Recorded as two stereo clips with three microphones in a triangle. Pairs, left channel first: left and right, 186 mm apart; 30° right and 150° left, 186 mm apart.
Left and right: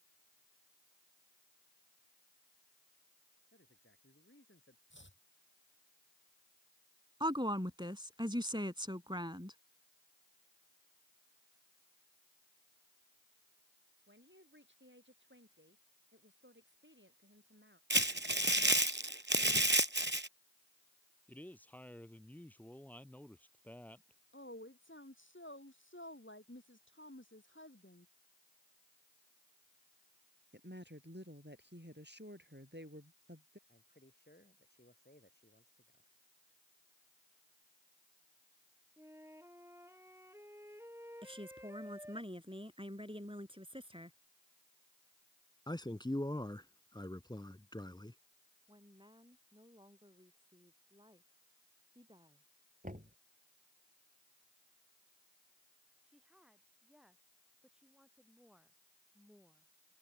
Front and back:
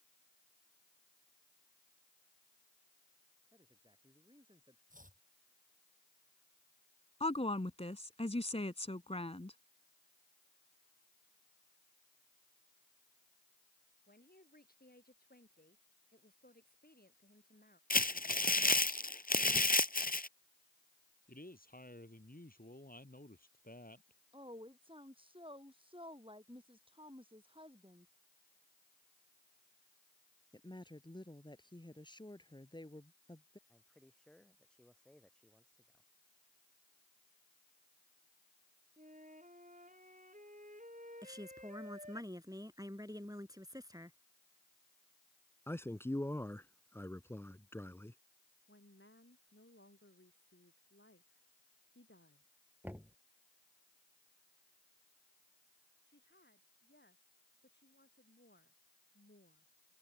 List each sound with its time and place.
3.5 s a man speaking: 80° left; by 4.8 s 85° left
4.9 s chopping: 105° left
7.2 s a woman speaking: 45° right
14.1 s a man speaking: 70° right
17.9 s crumpling: 70° right
21.3 s a man speaking: 10° left
24.3 s a woman speaking: 85° left
30.5 s a woman speaking: 95° right
33.7 s a man speaking: 55° left
39.0 s a flute: 165° right
41.2 s a woman speaking: 145° right
45.7 s a man speaking: 40° left
48.7 s a woman speaking: 25° right
52.8 s knocking: 130° right
56.0 s a woman speaking: 5° right